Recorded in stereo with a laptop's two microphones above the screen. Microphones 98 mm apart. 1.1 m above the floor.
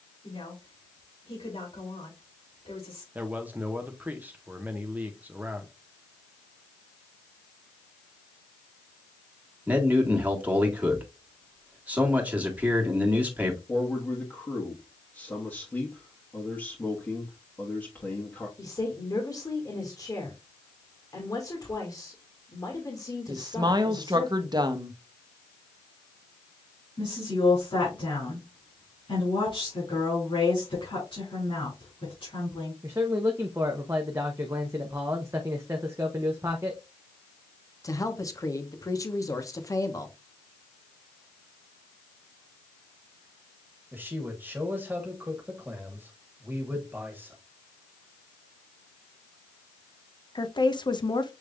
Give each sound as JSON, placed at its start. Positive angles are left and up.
{"t": 0.2, "sound": "a woman speaking", "side_deg": 75, "distance_m": 3.0}
{"t": 3.1, "sound": "a man speaking", "side_deg": -15, "distance_m": 0.8}
{"t": 9.7, "sound": "a man speaking", "side_deg": -15, "distance_m": 1.6}
{"t": 13.7, "sound": "a man speaking", "side_deg": 20, "distance_m": 1.3}
{"t": 18.6, "sound": "a woman speaking", "side_deg": 40, "distance_m": 1.8}
{"t": 23.3, "sound": "a woman speaking", "side_deg": -45, "distance_m": 0.9}
{"t": 27.0, "sound": "a woman speaking", "side_deg": 60, "distance_m": 3.0}
{"t": 32.8, "sound": "a man speaking", "side_deg": -30, "distance_m": 0.5}
{"t": 37.8, "sound": "a woman speaking", "side_deg": 35, "distance_m": 1.0}
{"t": 43.9, "sound": "a man speaking", "side_deg": -20, "distance_m": 1.1}
{"t": 50.4, "sound": "a woman speaking", "side_deg": 50, "distance_m": 0.7}